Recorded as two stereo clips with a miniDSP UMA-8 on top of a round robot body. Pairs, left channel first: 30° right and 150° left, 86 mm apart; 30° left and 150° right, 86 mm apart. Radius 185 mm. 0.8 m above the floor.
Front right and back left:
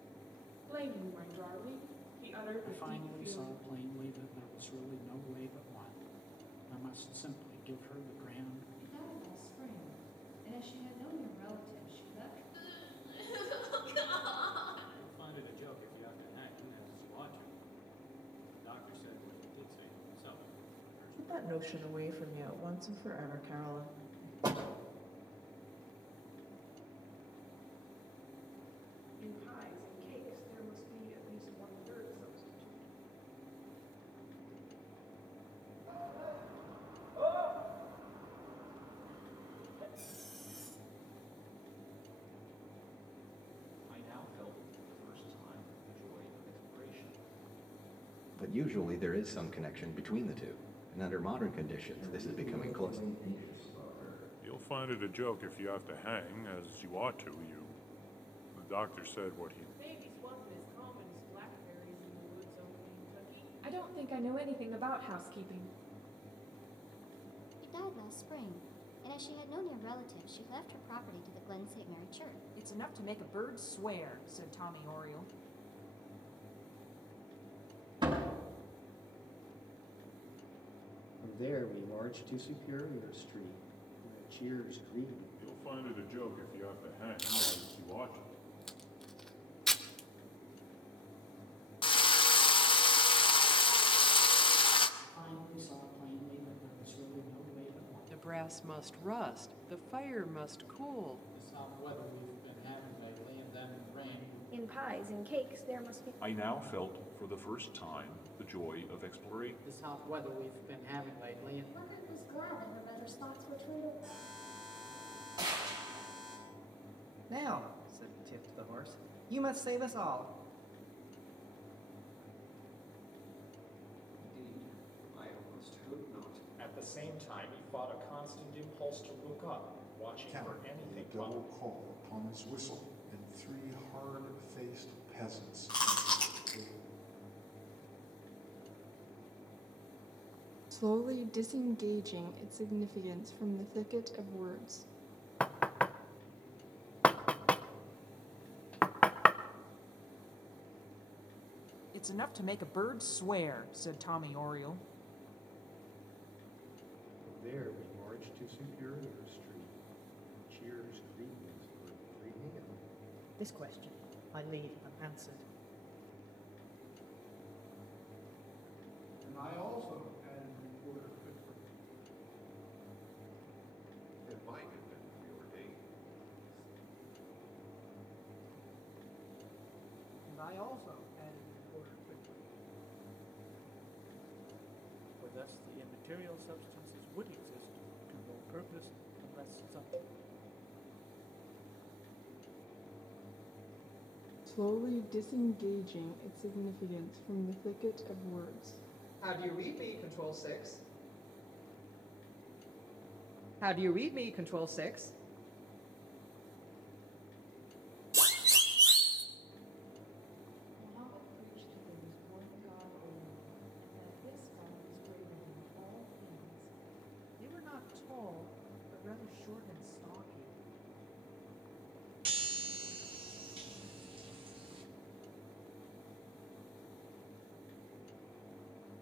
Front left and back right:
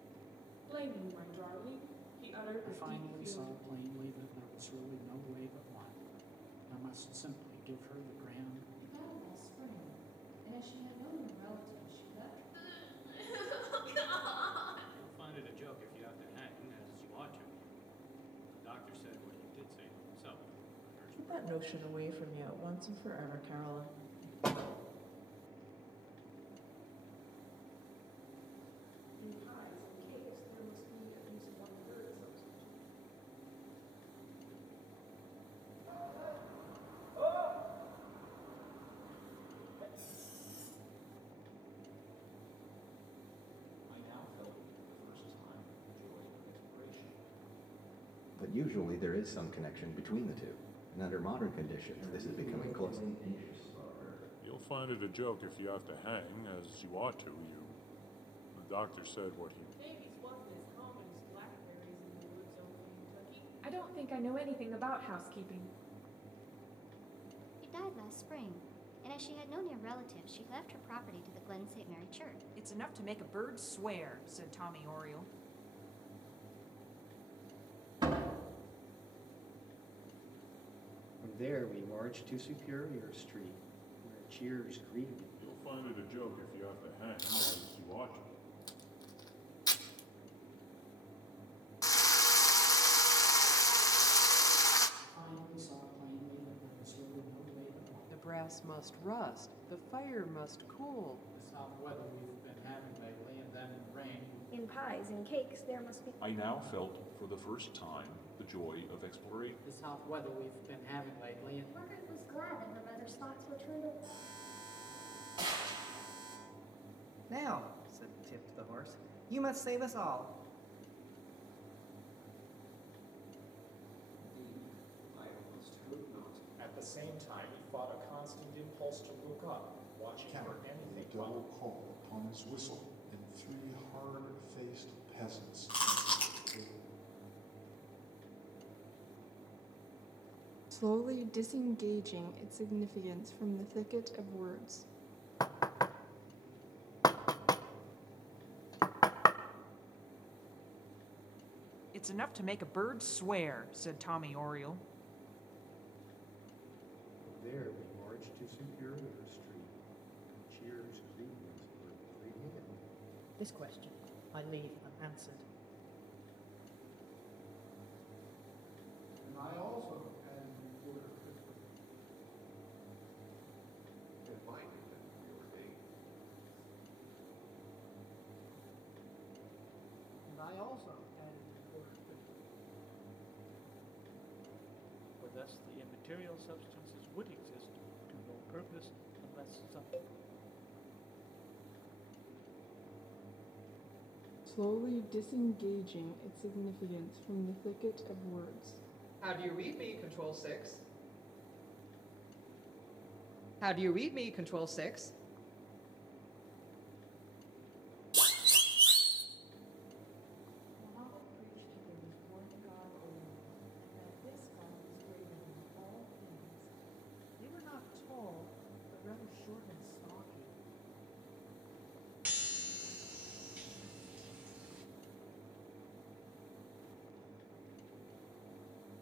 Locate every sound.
0.7 s a woman speaking: 155° right, 3 m
2.6 s a man speaking: 95° right, 2.5 m
8.8 s a woman speaking: 110° right, 8.5 m
12.5 s crying: 25° right, 5 m
14.9 s a man speaking: 55° right, 3 m
21.2 s a woman speaking: 165° right, 1.6 m
24.4 s a door slam: 110° left, 3.5 m
29.2 s a woman speaking: 130° right, 7.5 m
35.9 s a shout: straight behind, 3 m
40.0 s a zipper: 60° left, 2.5 m
43.9 s a man speaking: 135° right, 9.5 m
48.4 s a man speaking: 50° left, 1.2 m
52.0 s a man speaking: 80° right, 6.5 m
54.4 s a man speaking: 35° left, 0.6 m
59.8 s a woman speaking: 155° right, 4.5 m
63.6 s a woman speaking: 135° left, 1.3 m
67.6 s a woman speaking: 50° right, 1.1 m
72.6 s a woman speaking: 60° right, 1.3 m
78.0 s a door slam: 175° left, 6 m
81.2 s a man speaking: 55° right, 2 m
85.4 s a man speaking: 15° left, 1.6 m
87.2 s tape being pulled: 55° left, 1.3 m
91.8 s a drill: 20° right, 0.9 m
95.0 s a man speaking: 105° right, 8.5 m
98.1 s a woman speaking: 65° left, 1.1 m
101.3 s a man speaking: 25° right, 8.5 m
104.5 s a woman speaking: 85° left, 1.3 m
106.2 s a man speaking: 30° left, 1.8 m
109.6 s a man speaking: 90° left, 3 m
111.7 s a woman speaking: 45° right, 8 m
114.0 s a buzzer: 130° right, 9.5 m
115.4 s a gunshot: 175° right, 5.5 m
117.3 s a man speaking: 165° left, 1.5 m
124.1 s a man speaking: 115° right, 9 m
126.6 s a man speaking: 105° right, 4.5 m
130.3 s a man speaking: 155° right, 6 m
135.7 s chewing: 10° left, 1.1 m
140.7 s a woman speaking: 175° left, 1.1 m
145.4 s knocking: 40° left, 0.7 m
151.9 s a woman speaking: 50° right, 0.7 m
157.2 s a man speaking: 85° left, 3 m
163.4 s a man speaking: 170° right, 1.2 m
169.2 s a man speaking: 110° right, 8.5 m
174.3 s a man speaking: 120° right, 2.5 m
180.3 s a man speaking: 25° left, 1.2 m
185.2 s a man speaking: 100° left, 1.2 m
189.9 s a cowbell: 105° left, 0.7 m
194.5 s a woman speaking: 10° left, 0.7 m
199.2 s a woman speaking: 75° right, 4 m
203.6 s a woman speaking: 115° left, 0.8 m
208.1 s a siren: 165° right, 2.5 m; by 209.2 s 175° left, 3 m
210.8 s a woman speaking: 160° left, 4 m
217.4 s a woman speaking: 80° left, 1.2 m
222.2 s a chime: 135° left, 1.3 m